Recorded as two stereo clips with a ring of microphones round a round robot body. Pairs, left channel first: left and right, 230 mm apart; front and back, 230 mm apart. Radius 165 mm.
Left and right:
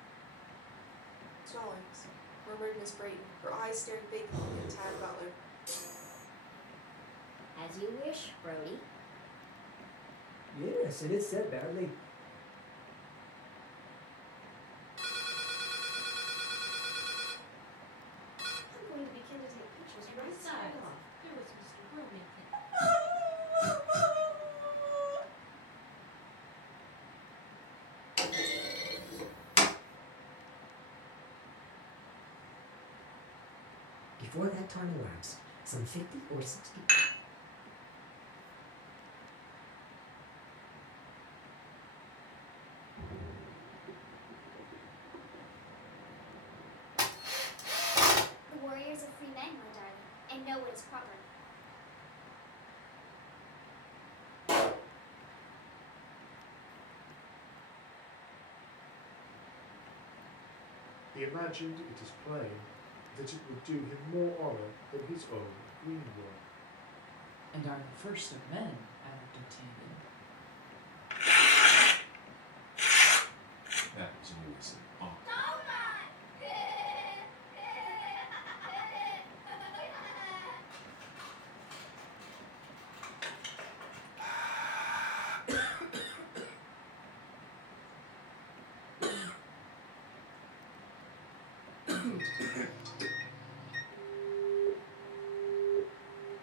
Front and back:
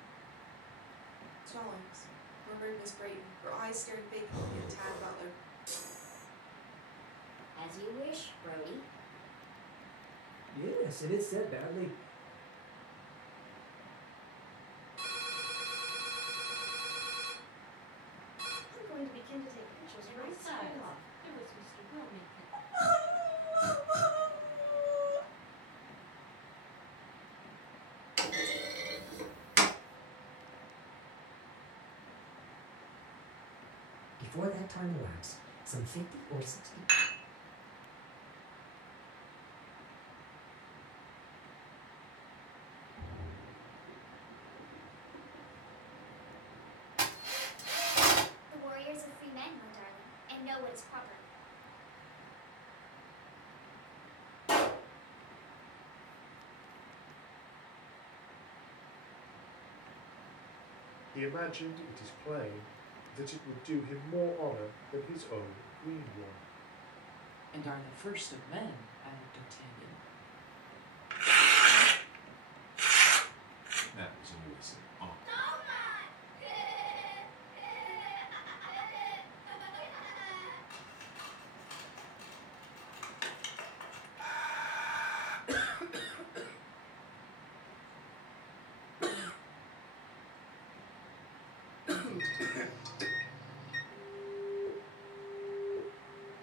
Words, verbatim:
Snollings, murmured Miss Brayton, her eyes staring vacantly at Tad Butler. As you wish, Brody. Yes, and it's said badly. I'm going to begin to take pictures right side off. There was Mister Wilmington. Before that time elapsed, some fifty or sixty... The warriors are free men, my darling, and know what is proper. He imagined, it is plain, that it would do him more honour than his own green one. And are the first of men, added D'Artagnan. That was always an awkward.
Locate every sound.
1.5 s a woman speaking: 155° left, 1.1 m
4.3 s breathing: 65° right, 1.3 m
5.7 s a chime: 170° left, 1.4 m
7.5 s a woman speaking: 165° right, 1.1 m
10.5 s a man speaking: 140° left, 1.4 m
15.0 s a ringtone: 130° right, 1.2 m
18.7 s a woman speaking: 65° right, 1.7 m
20.1 s a woman speaking: 80° right, 1.6 m
22.5 s crying: 125° right, 1.0 m
28.2 s a clunk: 155° left, 1.3 m
34.2 s a man speaking: 125° right, 1.9 m
36.9 s dishes clattering: 140° right, 0.9 m
43.0 s a splash: 130° right, 0.9 m
47.0 s a drill: 155° right, 1.3 m
48.5 s a woman speaking: 155° left, 1.1 m
54.5 s a pop: 45° right, 0.9 m
61.1 s a man speaking: 50° left, 0.8 m
67.5 s a woman speaking: 45° right, 0.8 m
71.1 s tearing paper: 155° left, 0.6 m
73.9 s a man speaking: 100° right, 1.1 m
75.2 s laughter: 165° left, 1.3 m
80.7 s scissors: straight ahead, 0.6 m
84.2 s breathing: 70° right, 0.7 m
85.5 s a cough: 75° right, 0.9 m
92.0 s a microwave: 70° left, 0.6 m
93.9 s an alarm: 105° right, 2 m